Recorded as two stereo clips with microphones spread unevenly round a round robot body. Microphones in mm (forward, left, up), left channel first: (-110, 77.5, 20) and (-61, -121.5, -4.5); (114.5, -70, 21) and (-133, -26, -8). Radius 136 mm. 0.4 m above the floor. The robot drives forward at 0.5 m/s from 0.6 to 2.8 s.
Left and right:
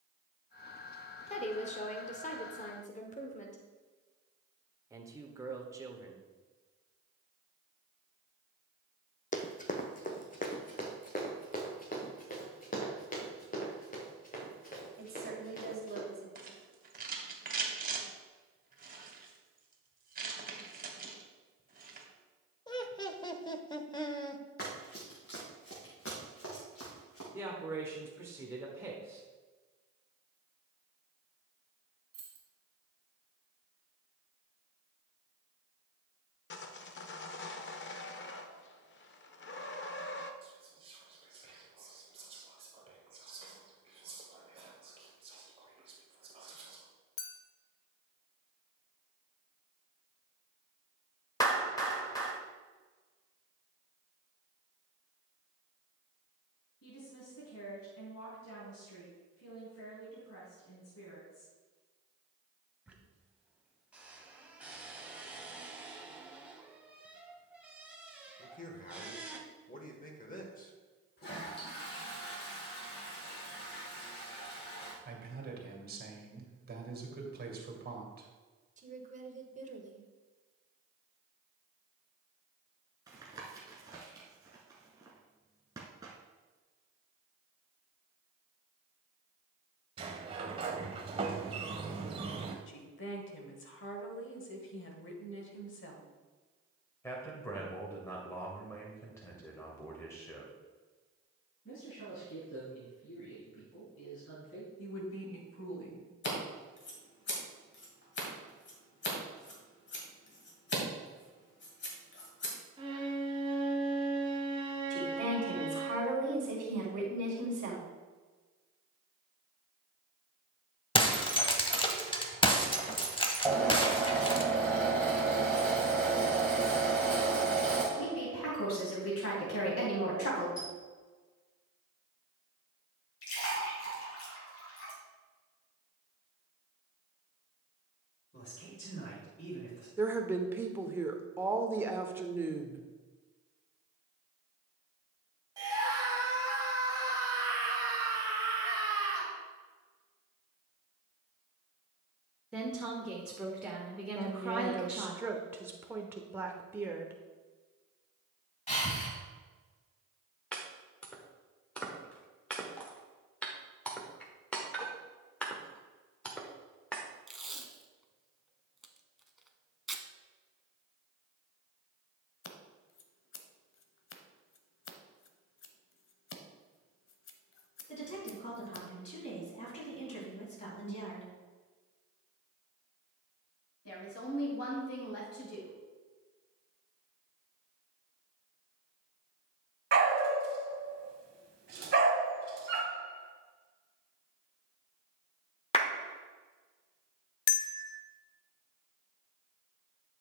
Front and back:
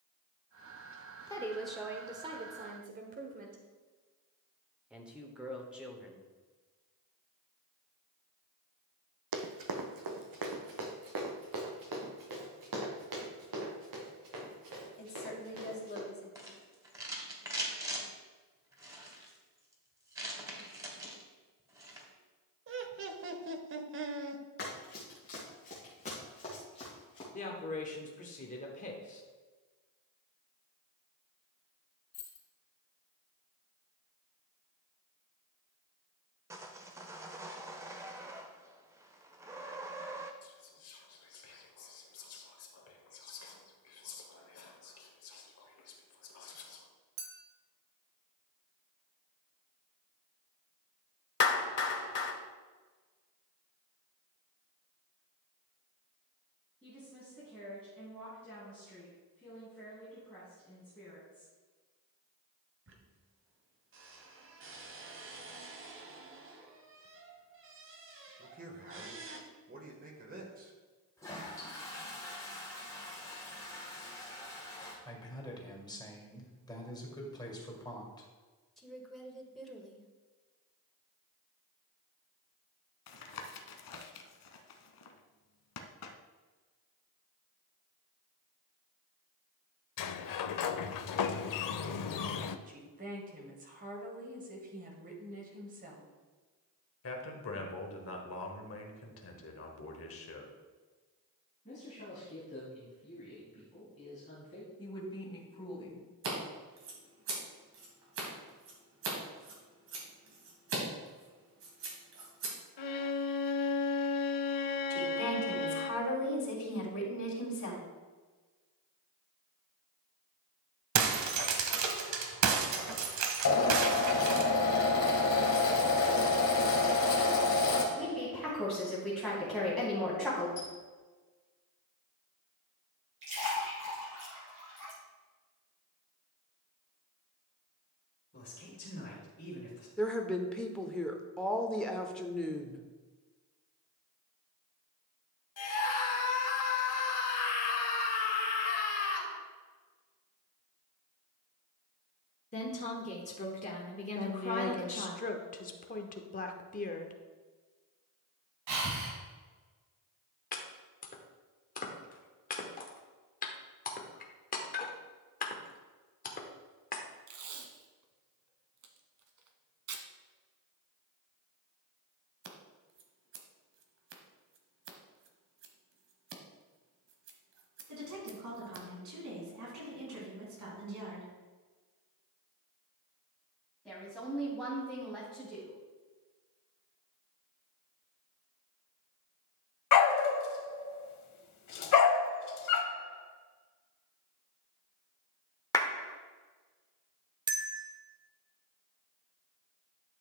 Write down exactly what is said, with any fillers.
Teddy was showing decided signs of improvement. And two girl children. It certainly does look as if. The operations proceeded apace. He dismissed the carriage and walked down the street, feeling fairly depressed in spirits. Look here, Harry. What do you think of this? I patted him, saying, "That is a good place for Pont." She regretted it bitterly. She thanked him as heartily as if he had written it himself. Captain Bramble did not long remain contented on board his ship. Mister Shaw's gift of infuriating people is unfair. He would beat me cruelly. She thanked him as heartily as if he had written it himself. We'd be pack horses if we tried to carry any more trouble. We'll escape tonight, even if the... There have been people here all the afternoon. Then Tom Gates broke down and began and to cry like a child. Stroked his pointed black beard. The detective called upon him two days after the interview at Scotland Yard. There is only one thing left to do.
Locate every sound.
1.3 s a woman speaking: 65° left, 0.9 m; by 3.6 s 145° left, 1.1 m
4.9 s a man speaking: 120° right, 1.3 m
9.3 s running footsteps: 155° left, 1.3 m; by 16.0 s 150° left, 5.5 m
15.0 s a woman speaking: 55° right, 2 m
16.4 s a rattle: 115° right, 2 m
22.7 s laughter: 175° left, 1.2 m
24.6 s running footsteps: 45° left, 3 m; by 27.2 s 60° left, 4 m
27.3 s a man speaking: 35° right, 1.1 m
32.1 s keys jangling: 25° right, 3 m
36.5 s sawing: 100° left, 0.7 m
40.4 s whispering: 20° right, 1.7 m
47.2 s a clink: 120° left, 1.5 m
51.4 s a clap: 25° left, 1.1 m
56.8 s a woman speaking: 75° left, 3 m
62.9 s a squeak: 160° right, 1.7 m
68.4 s a man speaking: 140° left, 1.8 m
71.2 s a toilet flushing: 70° left, 1.9 m
75.0 s a man speaking: 85° right, 2 m
78.8 s a woman speaking: 105° right, 1.6 m
83.1 s tapping: 5° left, 1.0 m
90.0 s a sliding door: 10° right, 0.6 m
92.7 s a woman speaking: 120° left, 1.8 m
97.0 s a man speaking: 20° left, 1.4 m
101.7 s a man speaking: 60° left, 2.5 m
104.8 s a woman speaking: 65° left, 2 m
106.2 s scissors: 135° left, 2.5 m
112.8 s a violin: 5° right, 0.8 m
114.9 s a woman speaking: 20° right, 3.5 m
121.0 s breaking glass: 170° left, 1.2 m
123.5 s a drill: 15° left, 1.9 m
127.9 s a woman speaking: 80° left, 3.5 m
130.6 s a squeak: 55° left, 1.5 m
133.2 s a splash: 105° left, 3.5 m
138.3 s a man speaking: 50° left, 4 m
140.0 s a woman speaking: 110° right, 0.9 m
145.6 s a scream: 5° right, 2.0 m
152.5 s a woman speaking: 20° right, 1.2 m
154.2 s a woman speaking: 25° right, 0.8 m
158.7 s breathing: 160° left, 2.5 m
160.5 s chopping: 10° left, 1.1 m
167.3 s tape being pulled: 165° right, 1.4 m
172.4 s scissors: 125° left, 1.0 m
177.9 s a woman speaking: 160° left, 4 m
183.8 s a woman speaking: 80° left, 3 m
189.9 s a dog barking: 25° right, 1.0 m
195.7 s a clap: 65° left, 0.9 m
197.5 s a bell: 105° left, 0.7 m